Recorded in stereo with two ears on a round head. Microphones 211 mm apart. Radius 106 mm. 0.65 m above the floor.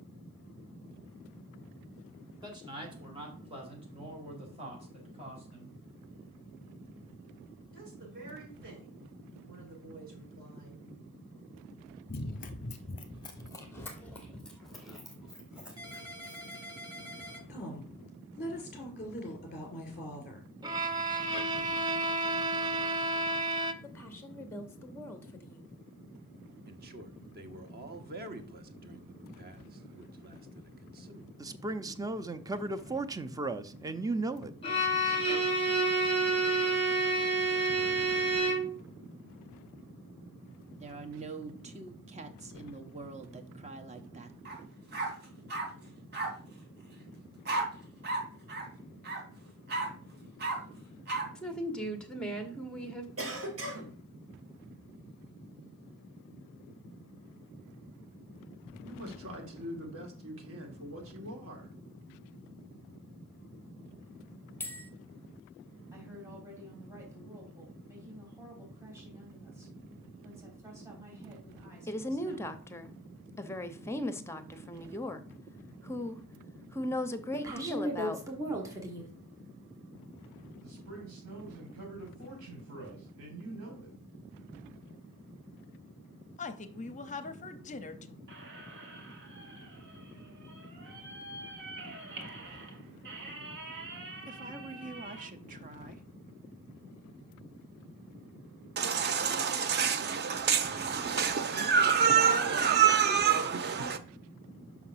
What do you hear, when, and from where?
2.4 s a man speaking: 20° right (ahead or behind), 2.5 m; by 5.7 s 30° right (ahead or behind), 4.5 m
7.7 s a woman speaking: 40° right (ahead or behind), 5.5 m
12.1 s running footsteps: 45° left (ahead or behind), 0.9 m; by 16.6 s 10° right (ahead or behind), 3 m
15.8 s a ringtone: 15° right (ahead or behind), 3 m
17.5 s a woman speaking: 30° left (ahead or behind), 2 m
20.6 s a violin: 20° right (ahead or behind), 0.7 m
23.8 s a woman speaking: 10° left (ahead or behind), 1.0 m
26.6 s a man speaking: 40° right (ahead or behind), 1.2 m
31.4 s a man speaking: 15° right (ahead or behind), 0.5 m
34.6 s a violin: 25° left (ahead or behind), 3 m
40.8 s a woman speaking: 30° right (ahead or behind), 1.0 m
44.5 s a dog barking: 45° right (ahead or behind), 2 m
51.4 s a woman speaking: 5° left (ahead or behind), 1.4 m
53.2 s a cough: 60° right (ahead or behind), 3 m
58.8 s a man speaking: 60° right (ahead or behind), 2 m
64.6 s a bell: 10° left (ahead or behind), 0.9 m
65.9 s a woman speaking: 15° right (ahead or behind), 3 m
71.9 s a woman speaking: 10° left (ahead or behind), 0.7 m
77.3 s a woman speaking: 15° right (ahead or behind), 1.6 m
80.6 s a man speaking: 65° right (ahead or behind), 3 m
86.4 s a woman speaking: 30° left (ahead or behind), 0.7 m
88.3 s a squeak: 50° right (ahead or behind), 1.7 m
94.3 s a woman speaking: 35° right (ahead or behind), 0.8 m
98.8 s a baby crying: 45° right (ahead or behind), 0.7 m